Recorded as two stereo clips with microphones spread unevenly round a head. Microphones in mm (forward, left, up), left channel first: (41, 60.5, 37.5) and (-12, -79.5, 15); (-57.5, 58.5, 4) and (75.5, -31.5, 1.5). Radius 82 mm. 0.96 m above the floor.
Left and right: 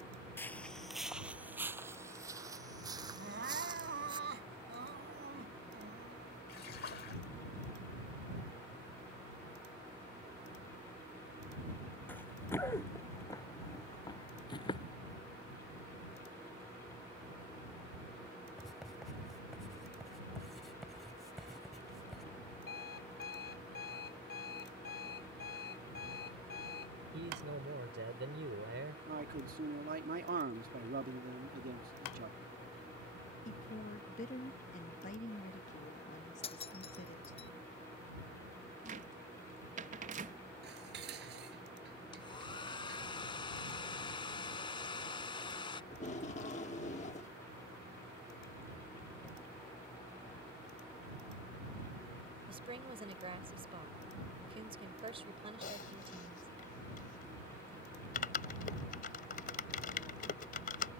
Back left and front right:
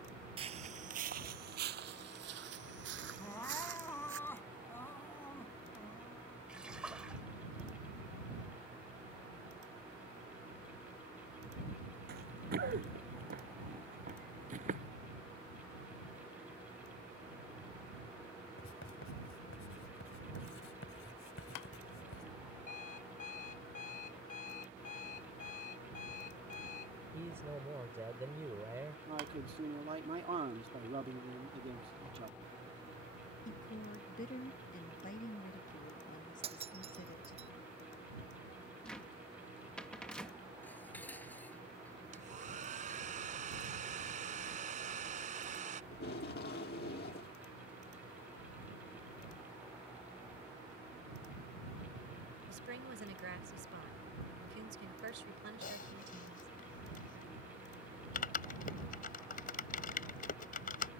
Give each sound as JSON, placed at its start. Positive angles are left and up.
{"t": 0.4, "sound": "footsteps", "azimuth_deg": 5}
{"t": 3.2, "sound": "crying", "azimuth_deg": -135}
{"t": 6.5, "sound": "a splash", "azimuth_deg": 50}
{"t": 12.1, "sound": "running footsteps", "azimuth_deg": -10}
{"t": 18.6, "sound": "writing", "azimuth_deg": 160}
{"t": 22.7, "sound": "an alarm clock", "azimuth_deg": 100}
{"t": 27.1, "sound": "a man speaking", "azimuth_deg": -110}
{"t": 29.1, "sound": "a man speaking", "azimuth_deg": -90}
{"t": 33.5, "sound": "a woman speaking", "azimuth_deg": 110}
{"t": 36.4, "sound": "breaking glass", "azimuth_deg": 20}
{"t": 38.9, "sound": "a cupboard door", "azimuth_deg": -130}
{"t": 40.6, "sound": "dishes clattering", "azimuth_deg": -135}
{"t": 42.1, "sound": "a hair dryer", "azimuth_deg": 10}
{"t": 45.9, "sound": "tape being pulled", "azimuth_deg": 120}
{"t": 52.5, "sound": "a woman speaking", "azimuth_deg": -55}
{"t": 55.6, "sound": "typing on a keyboard", "azimuth_deg": 110}